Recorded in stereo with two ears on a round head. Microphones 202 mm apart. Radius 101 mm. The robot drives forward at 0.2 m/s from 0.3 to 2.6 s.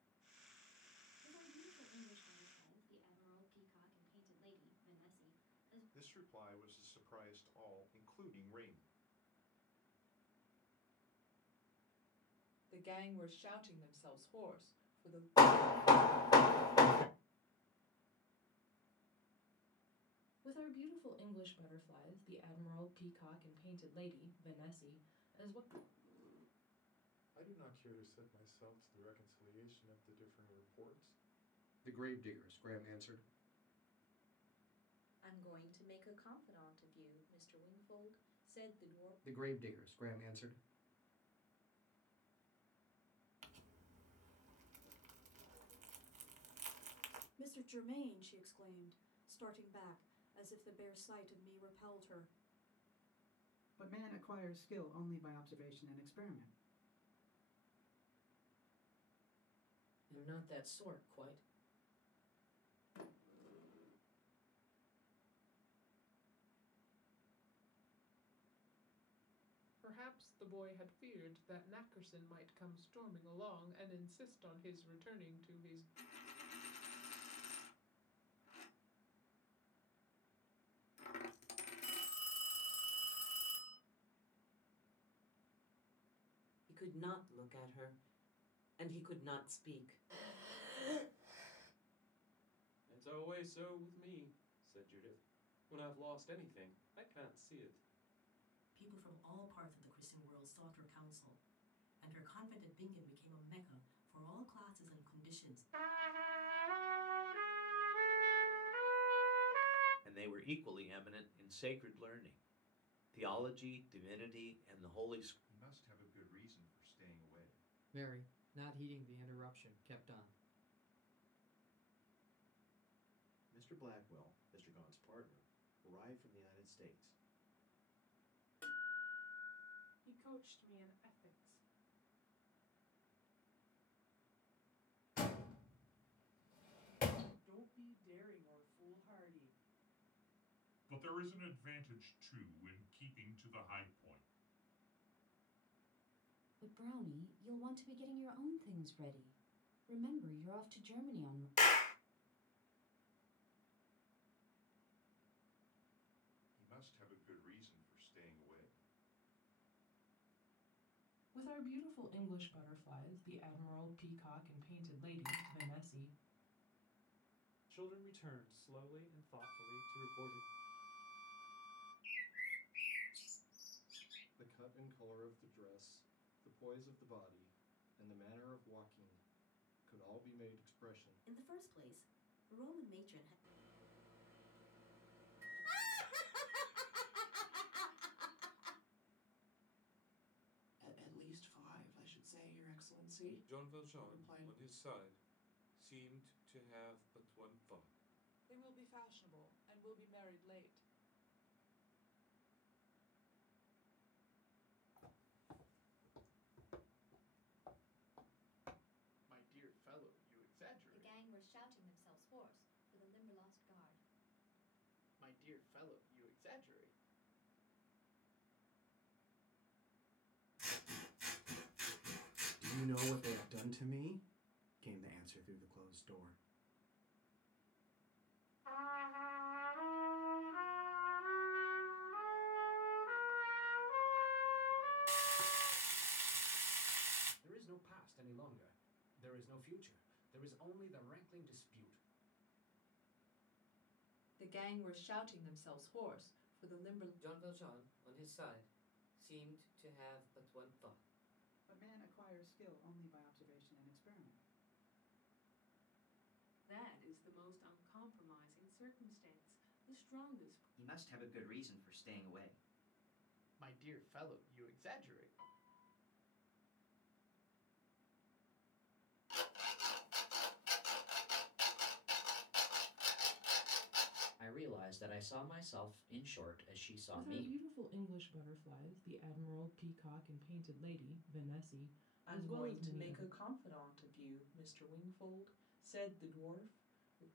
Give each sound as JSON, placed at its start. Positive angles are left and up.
{"t": 1.2, "sound": "a woman speaking", "side_deg": 70, "distance_m": 2.5}
{"t": 5.9, "sound": "a man speaking", "side_deg": 10, "distance_m": 0.8}
{"t": 12.7, "sound": "a woman speaking", "side_deg": 25, "distance_m": 1.4}
{"t": 15.4, "sound": "hammering", "side_deg": 15, "distance_m": 0.7}
{"t": 20.4, "sound": "a woman speaking", "side_deg": 25, "distance_m": 1.6}
{"t": 25.7, "sound": "a sliding door", "side_deg": -15, "distance_m": 1.1}
{"t": 27.4, "sound": "a man speaking", "side_deg": 40, "distance_m": 1.3}
{"t": 31.8, "sound": "a man speaking", "side_deg": 60, "distance_m": 1.4}
{"t": 35.2, "sound": "a woman speaking", "side_deg": 45, "distance_m": 1.1}
{"t": 39.2, "sound": "a man speaking", "side_deg": 10, "distance_m": 1.1}
{"t": 43.4, "sound": "crumpling", "side_deg": -30, "distance_m": 0.7}
{"t": 47.4, "sound": "a woman speaking", "side_deg": 25, "distance_m": 0.9}
{"t": 53.8, "sound": "a man speaking", "side_deg": 50, "distance_m": 2.0}
{"t": 60.1, "sound": "a man speaking", "side_deg": 25, "distance_m": 1.3}
{"t": 63.0, "sound": "a sliding door", "side_deg": 70, "distance_m": 0.8}
{"t": 69.8, "sound": "a woman speaking", "side_deg": 0, "distance_m": 0.9}
{"t": 76.0, "sound": "a dropped coin", "side_deg": 30, "distance_m": 0.5}
{"t": 81.8, "sound": "a phone ringing", "side_deg": 30, "distance_m": 2.5}
{"t": 86.7, "sound": "a woman speaking", "side_deg": 25, "distance_m": 0.9}
{"t": 90.1, "sound": "breathing", "side_deg": -10, "distance_m": 0.9}
{"t": 92.9, "sound": "a woman speaking", "side_deg": 30, "distance_m": 1.6}
{"t": 98.8, "sound": "a woman speaking", "side_deg": 65, "distance_m": 2.5}
{"t": 105.7, "sound": "a trumpet", "side_deg": -40, "distance_m": 0.5}
{"t": 110.0, "sound": "a man speaking", "side_deg": -5, "distance_m": 0.9}
{"t": 115.5, "sound": "a man speaking", "side_deg": 25, "distance_m": 3.0}
{"t": 117.9, "sound": "a man speaking", "side_deg": -30, "distance_m": 0.8}
{"t": 123.5, "sound": "a man speaking", "side_deg": 15, "distance_m": 1.1}
{"t": 128.6, "sound": "a guitar", "side_deg": 10, "distance_m": 0.6}
{"t": 130.1, "sound": "a woman speaking", "side_deg": 40, "distance_m": 1.8}
{"t": 135.2, "sound": "a door slam", "side_deg": 40, "distance_m": 1.3}
{"t": 137.4, "sound": "a woman speaking", "side_deg": -15, "distance_m": 1.3}
{"t": 140.9, "sound": "a man speaking", "side_deg": 60, "distance_m": 2.5}
{"t": 146.6, "sound": "a woman speaking", "side_deg": -20, "distance_m": 1.0}
{"t": 151.6, "sound": "a clap", "side_deg": 35, "distance_m": 0.7}
{"t": 156.6, "sound": "a man speaking", "side_deg": 25, "distance_m": 2.5}
{"t": 161.3, "sound": "a woman speaking", "side_deg": 30, "distance_m": 3.0}
{"t": 165.2, "sound": "a clink", "side_deg": 0, "distance_m": 0.9}
{"t": 167.7, "sound": "a man speaking", "side_deg": 20, "distance_m": 0.8}
{"t": 169.4, "sound": "a flute", "side_deg": -35, "distance_m": 1.0}
{"t": 172.0, "sound": "a bird", "side_deg": 65, "distance_m": 2.0}
{"t": 174.4, "sound": "a man speaking", "side_deg": 50, "distance_m": 2.0}
{"t": 181.3, "sound": "a woman speaking", "side_deg": 55, "distance_m": 1.5}
{"t": 183.4, "sound": "a microwave", "side_deg": -10, "distance_m": 0.9}
{"t": 185.6, "sound": "laughter", "side_deg": 20, "distance_m": 1.1}
{"t": 190.8, "sound": "a woman speaking", "side_deg": 30, "distance_m": 2.5}
{"t": 193.5, "sound": "a man speaking", "side_deg": 0, "distance_m": 1.0}
{"t": 198.5, "sound": "a woman speaking", "side_deg": 20, "distance_m": 0.8}
{"t": 205.0, "sound": "footsteps", "side_deg": 75, "distance_m": 2.0}
{"t": 209.3, "sound": "a man speaking", "side_deg": 0, "distance_m": 1.3}
{"t": 210.9, "sound": "a woman speaking", "side_deg": 30, "distance_m": 1.7}
{"t": 215.2, "sound": "a man speaking", "side_deg": 30, "distance_m": 1.1}
{"t": 220.6, "sound": "scissors", "side_deg": 0, "distance_m": 1.6}
{"t": 222.6, "sound": "a man speaking", "side_deg": -20, "distance_m": 0.9}
{"t": 228.7, "sound": "a trumpet", "side_deg": 30, "distance_m": 2.5}
{"t": 235.1, "sound": "frying", "side_deg": -10, "distance_m": 0.7}
{"t": 237.4, "sound": "a man speaking", "side_deg": 5, "distance_m": 1.7}
{"t": 244.4, "sound": "a woman speaking", "side_deg": 60, "distance_m": 1.8}
{"t": 247.2, "sound": "a man speaking", "side_deg": 5, "distance_m": 1.5}
{"t": 251.7, "sound": "a man speaking", "side_deg": 45, "distance_m": 2.5}
{"t": 256.7, "sound": "a woman speaking", "side_deg": 60, "distance_m": 1.5}
{"t": 260.8, "sound": "a man speaking", "side_deg": 45, "distance_m": 3.0}
{"t": 263.6, "sound": "a man speaking", "side_deg": -5, "distance_m": 0.8}
{"t": 265.4, "sound": "a piano", "side_deg": 75, "distance_m": 2.5}
{"t": 269.3, "sound": "an alarm clock", "side_deg": 65, "distance_m": 1.1}
{"t": 274.4, "sound": "a man speaking", "side_deg": 25, "distance_m": 1.0}
{"t": 277.1, "sound": "a woman speaking", "side_deg": -30, "distance_m": 0.8}
{"t": 282.3, "sound": "a woman speaking", "side_deg": 30, "distance_m": 1.7}